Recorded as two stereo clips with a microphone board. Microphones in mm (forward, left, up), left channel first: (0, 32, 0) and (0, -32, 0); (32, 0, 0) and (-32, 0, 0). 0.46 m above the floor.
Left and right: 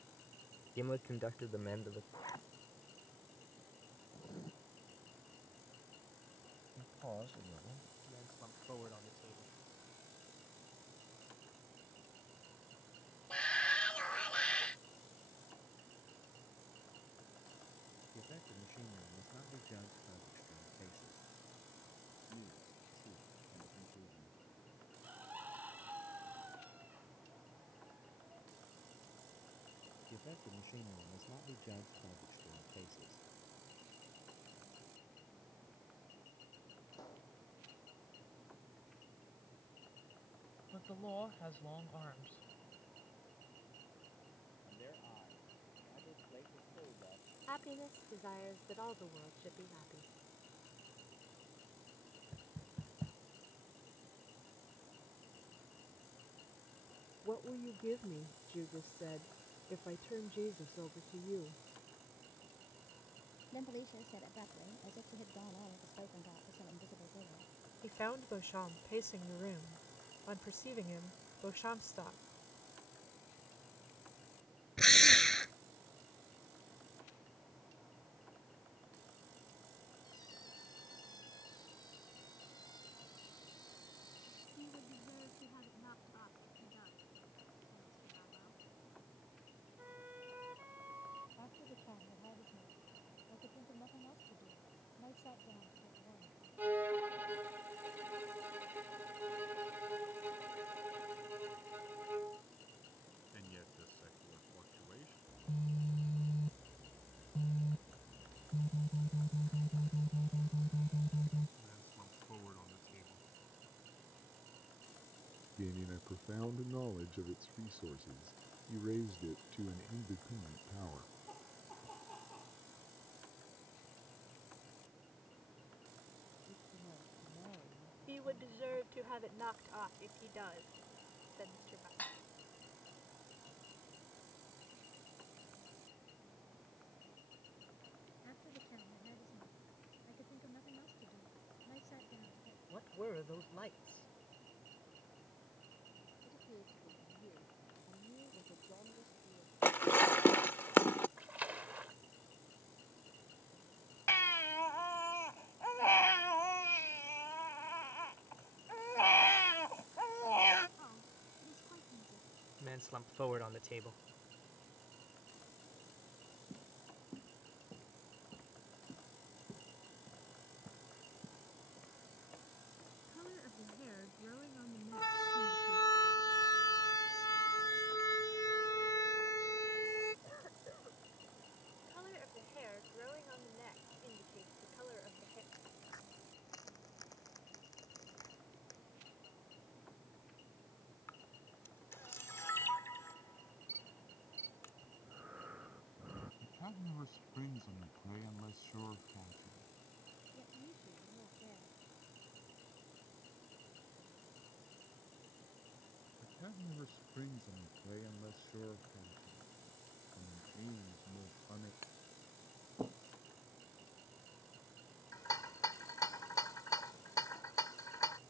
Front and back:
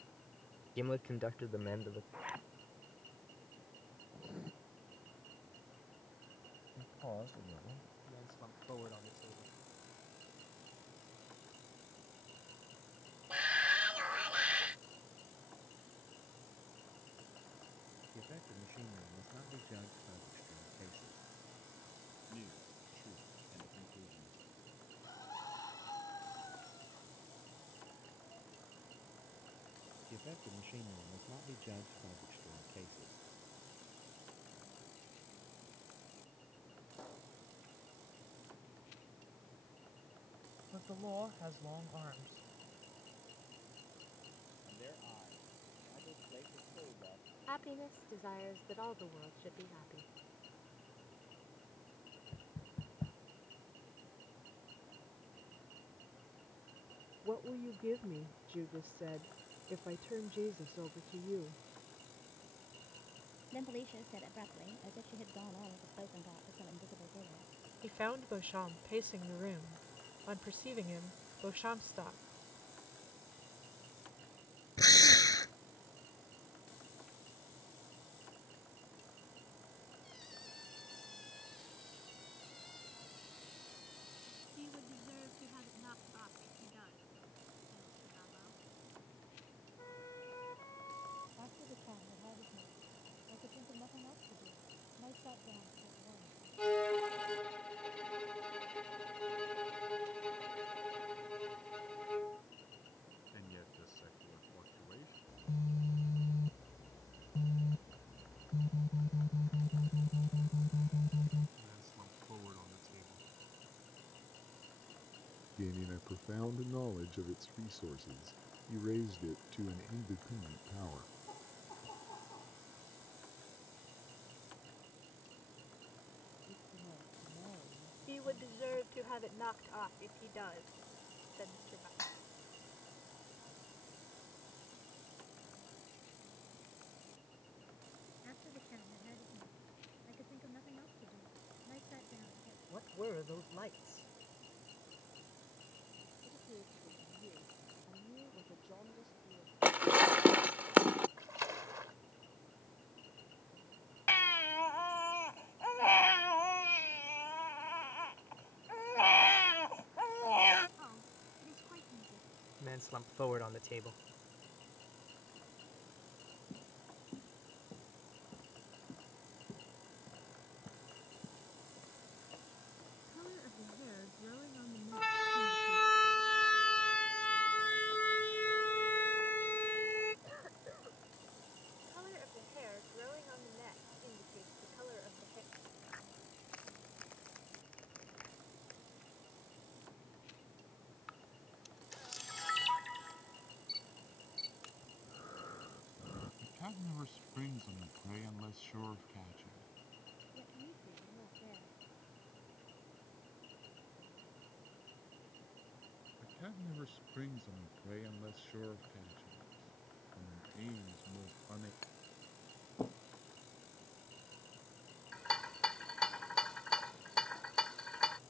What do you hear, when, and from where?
0.8 s a man speaking: 80° left; by 2.0 s 25° left
2.1 s a zipper: 110° left
4.1 s writing: 105° left
6.8 s a man speaking: 5° left
8.1 s a man speaking: 15° left
13.3 s a shout: 140° left
18.1 s a man speaking: 135° left
22.3 s a man speaking: 95° left
25.0 s a bird: 25° right
30.1 s a man speaking: 125° left
36.9 s a pop: 70° left
40.7 s a woman speaking: 150° left
44.6 s a man speaking: 45° left
47.5 s a woman speaking: 45° left
52.3 s knocking: 5° right
57.2 s a woman speaking: 135° left
63.5 s a woman speaking: 65° left
67.8 s a woman speaking: 125° left
74.8 s a drill: 10° left
80.0 s a squeak: 85° left
84.6 s a woman speaking: 100° left
89.8 s a flute: 30° right
91.4 s a woman speaking: 135° left
96.6 s a violin: 65° right
103.3 s a man speaking: 25° left
105.3 s a phone buzzing: 25° left
111.6 s a man speaking: 150° left
115.6 s a man speaking: 100° right
121.3 s laughter: 10° left
126.5 s a woman speaking: 15° left
128.1 s a woman speaking: 40° right
132.0 s dishes clattering: 30° left
138.2 s a woman speaking: 60° left
142.7 s a man speaking: 30° left
146.2 s a woman speaking: 95° left
149.6 s dishes clattering: 130° left
151.2 s a splash: 150° right
154.1 s a baby crying: 45° left
160.8 s a woman speaking: 105° left
162.6 s a man speaking: 25° right
166.5 s footsteps: 15° right; by 173.8 s 35° left
173.1 s a woman speaking: 25° left
174.9 s a siren: 95° left; by 180.1 s 50° left
180.2 s a cough: 100° left
181.9 s a woman speaking: 150° left
185.5 s a crack: 70° left
191.1 s a camera shutter: 85° left
194.8 s breathing: 20° right
196.4 s a man speaking: 85° left
200.3 s a woman speaking: 45° left
206.2 s a man speaking: 90° left
211.8 s tapping: 40° right
215.1 s a rattle: 75° left